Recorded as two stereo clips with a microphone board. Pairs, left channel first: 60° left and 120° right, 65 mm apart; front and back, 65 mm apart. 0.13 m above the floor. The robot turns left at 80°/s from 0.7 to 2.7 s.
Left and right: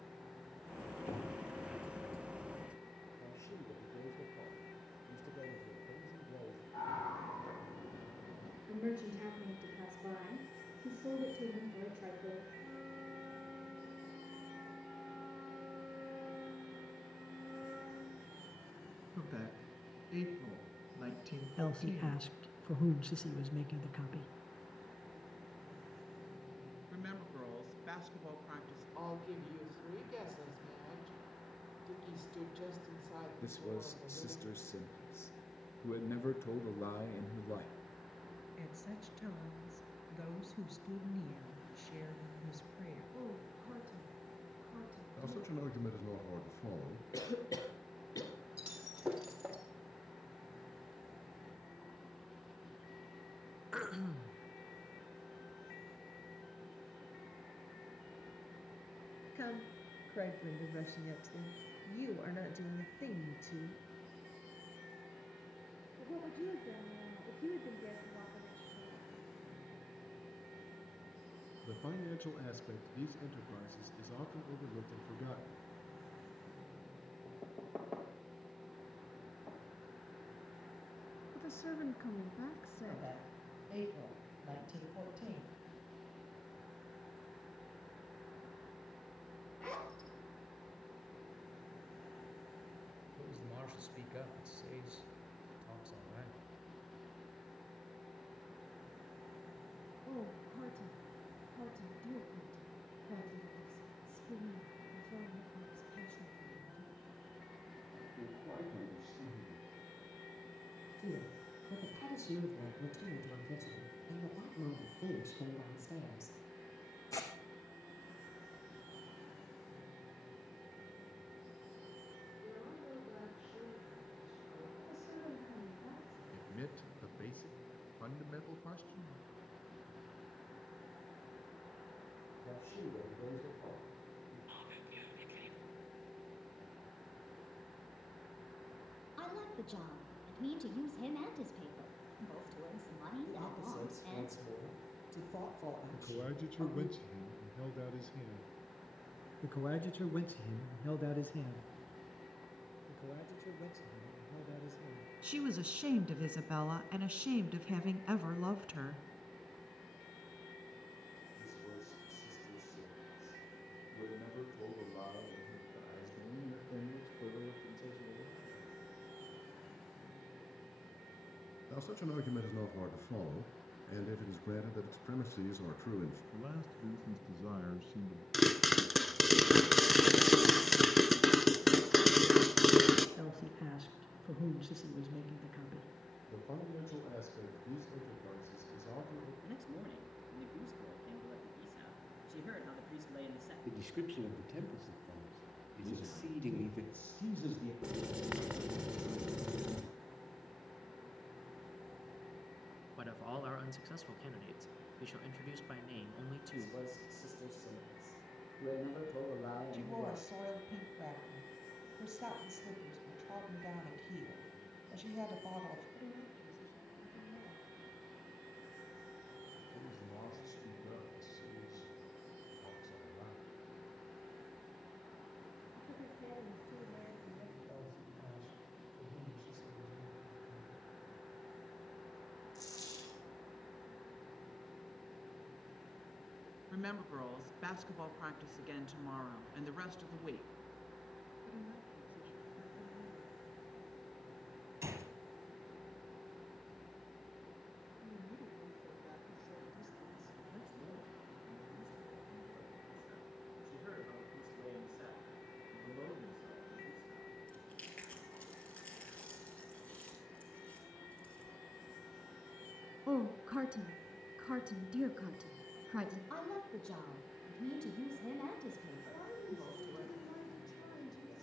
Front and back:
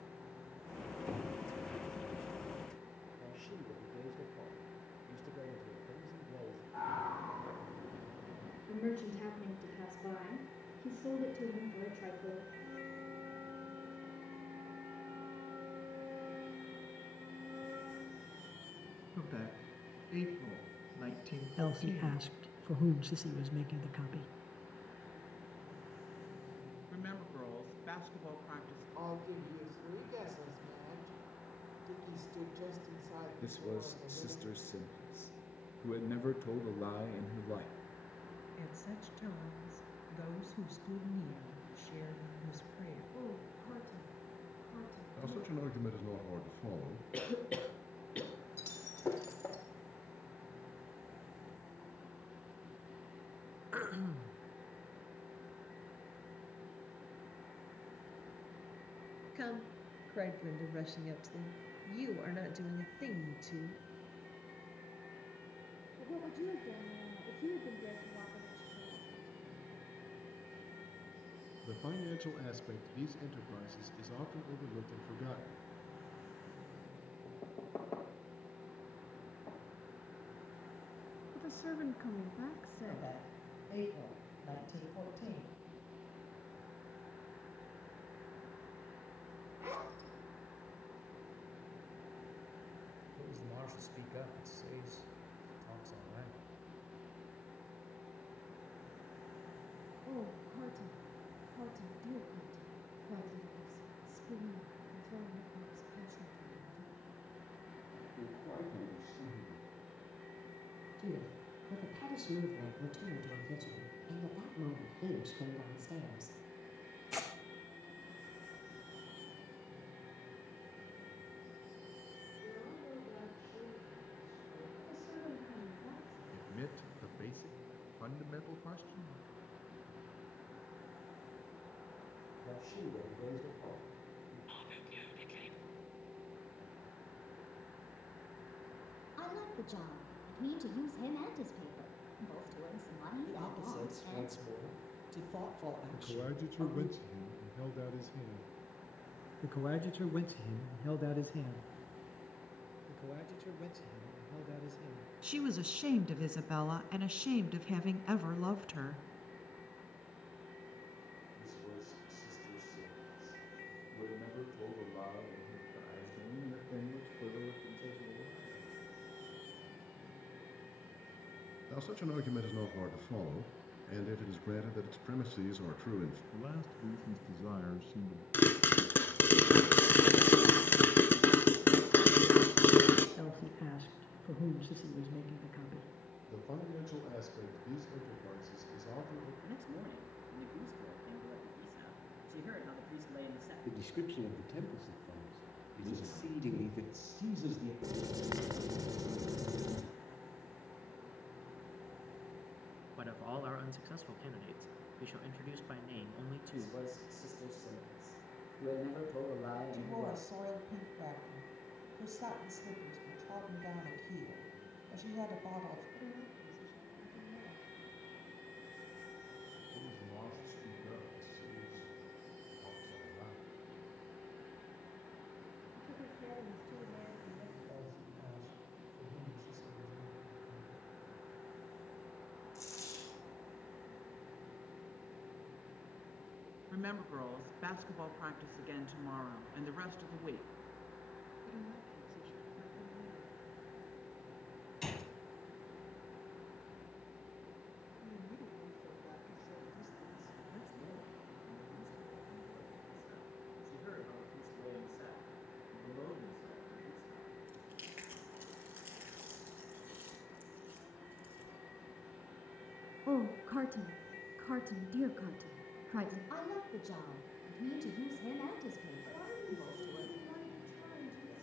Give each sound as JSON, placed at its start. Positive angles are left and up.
{"t": 1.1, "sound": "a squeak", "azimuth_deg": 115, "distance_m": 6.5}
{"t": 3.2, "sound": "a man speaking", "azimuth_deg": 95, "distance_m": 3.0}
{"t": 6.7, "sound": "a scream", "azimuth_deg": 70, "distance_m": 8.0}
{"t": 8.7, "sound": "a woman speaking", "azimuth_deg": -55, "distance_m": 2.5}
{"t": 12.6, "sound": "a flute", "azimuth_deg": 145, "distance_m": 5.5}
{"t": 19.1, "sound": "a woman speaking", "azimuth_deg": -40, "distance_m": 1.7}
{"t": 21.6, "sound": "a man speaking", "azimuth_deg": 120, "distance_m": 1.2}
{"t": 26.9, "sound": "a woman speaking", "azimuth_deg": -40, "distance_m": 1.8}
{"t": 28.9, "sound": "a woman speaking", "azimuth_deg": 145, "distance_m": 4.5}
{"t": 33.4, "sound": "a man speaking", "azimuth_deg": 35, "distance_m": 1.5}
{"t": 38.6, "sound": "a woman speaking", "azimuth_deg": -25, "distance_m": 2.5}
{"t": 43.1, "sound": "a woman speaking", "azimuth_deg": -50, "distance_m": 4.5}
{"t": 45.2, "sound": "a man speaking", "azimuth_deg": 40, "distance_m": 2.5}
{"t": 47.1, "sound": "a cough", "azimuth_deg": 70, "distance_m": 3.0}
{"t": 48.6, "sound": "breaking glass", "azimuth_deg": -45, "distance_m": 3.5}
{"t": 53.7, "sound": "throat clearing", "azimuth_deg": 170, "distance_m": 0.6}
{"t": 59.4, "sound": "a woman speaking", "azimuth_deg": 100, "distance_m": 2.0}
{"t": 66.0, "sound": "a woman speaking", "azimuth_deg": 0, "distance_m": 2.0}
{"t": 71.6, "sound": "a man speaking", "azimuth_deg": 50, "distance_m": 1.9}
{"t": 77.2, "sound": "knocking", "azimuth_deg": -20, "distance_m": 3.0}
{"t": 81.3, "sound": "a woman speaking", "azimuth_deg": 35, "distance_m": 1.4}
{"t": 82.9, "sound": "a woman speaking", "azimuth_deg": -45, "distance_m": 4.5}
{"t": 89.6, "sound": "a zipper", "azimuth_deg": 135, "distance_m": 3.5}
{"t": 93.2, "sound": "a man speaking", "azimuth_deg": 170, "distance_m": 2.5}
{"t": 100.1, "sound": "a woman speaking", "azimuth_deg": 135, "distance_m": 3.0}
{"t": 107.9, "sound": "a man speaking", "azimuth_deg": -25, "distance_m": 6.0}
{"t": 111.0, "sound": "a woman speaking", "azimuth_deg": 105, "distance_m": 5.5}
{"t": 117.1, "sound": "tearing paper", "azimuth_deg": 95, "distance_m": 3.0}
{"t": 122.3, "sound": "a woman speaking", "azimuth_deg": -40, "distance_m": 4.0}
{"t": 124.8, "sound": "a woman speaking", "azimuth_deg": 25, "distance_m": 10.0}
{"t": 126.3, "sound": "a man speaking", "azimuth_deg": 15, "distance_m": 1.2}
{"t": 132.4, "sound": "a man speaking", "azimuth_deg": 10, "distance_m": 6.5}
{"t": 134.5, "sound": "whispering", "azimuth_deg": -65, "distance_m": 2.5}
{"t": 139.2, "sound": "a woman speaking", "azimuth_deg": -25, "distance_m": 4.0}
{"t": 143.2, "sound": "a man speaking", "azimuth_deg": 95, "distance_m": 4.5}
{"t": 145.9, "sound": "a man speaking", "azimuth_deg": -10, "distance_m": 1.5}
{"t": 149.4, "sound": "a man speaking", "azimuth_deg": 25, "distance_m": 1.7}
{"t": 152.9, "sound": "a man speaking", "azimuth_deg": 85, "distance_m": 2.0}
{"t": 155.2, "sound": "a woman speaking", "azimuth_deg": -140, "distance_m": 1.1}
{"t": 161.4, "sound": "a man speaking", "azimuth_deg": 20, "distance_m": 6.5}
{"t": 165.8, "sound": "a man speaking", "azimuth_deg": 60, "distance_m": 4.0}
{"t": 171.7, "sound": "a man speaking", "azimuth_deg": 70, "distance_m": 2.0}
{"t": 176.3, "sound": "a man speaking", "azimuth_deg": -60, "distance_m": 1.1}
{"t": 178.3, "sound": "a pop", "azimuth_deg": -30, "distance_m": 0.8}
{"t": 183.2, "sound": "a man speaking", "azimuth_deg": -40, "distance_m": 2.0}
{"t": 186.3, "sound": "a man speaking", "azimuth_deg": 10, "distance_m": 5.5}
{"t": 189.4, "sound": "a man speaking", "azimuth_deg": 150, "distance_m": 2.0}
{"t": 193.7, "sound": "a man speaking", "azimuth_deg": -35, "distance_m": 3.5}
{"t": 195.8, "sound": "a man speaking", "azimuth_deg": 125, "distance_m": 5.5}
{"t": 197.8, "sound": "writing", "azimuth_deg": 165, "distance_m": 2.5}
{"t": 203.0, "sound": "a man speaking", "azimuth_deg": 155, "distance_m": 1.2}
{"t": 206.5, "sound": "a man speaking", "azimuth_deg": 30, "distance_m": 7.0}
{"t": 209.7, "sound": "a woman speaking", "azimuth_deg": 160, "distance_m": 4.0}
{"t": 215.9, "sound": "a woman speaking", "azimuth_deg": 20, "distance_m": 3.5}
{"t": 219.7, "sound": "a man speaking", "azimuth_deg": 40, "distance_m": 4.5}
{"t": 225.8, "sound": "a woman speaking", "azimuth_deg": 110, "distance_m": 2.0}
{"t": 227.7, "sound": "a man speaking", "azimuth_deg": 140, "distance_m": 8.0}
{"t": 232.6, "sound": "a dropped coin", "azimuth_deg": 35, "distance_m": 4.0}
{"t": 236.7, "sound": "a woman speaking", "azimuth_deg": 160, "distance_m": 1.4}
{"t": 241.5, "sound": "a woman speaking", "azimuth_deg": -125, "distance_m": 1.7}
{"t": 244.8, "sound": "a gunshot", "azimuth_deg": -80, "distance_m": 1.9}
{"t": 248.0, "sound": "a woman speaking", "azimuth_deg": -25, "distance_m": 5.0}
{"t": 250.5, "sound": "a man speaking", "azimuth_deg": -40, "distance_m": 9.5}
{"t": 257.5, "sound": "chewing", "azimuth_deg": 125, "distance_m": 3.0}
{"t": 263.1, "sound": "a woman speaking", "azimuth_deg": 175, "distance_m": 1.7}
{"t": 266.3, "sound": "a woman speaking", "azimuth_deg": -15, "distance_m": 5.5}
{"t": 269.1, "sound": "a woman speaking", "azimuth_deg": 55, "distance_m": 6.0}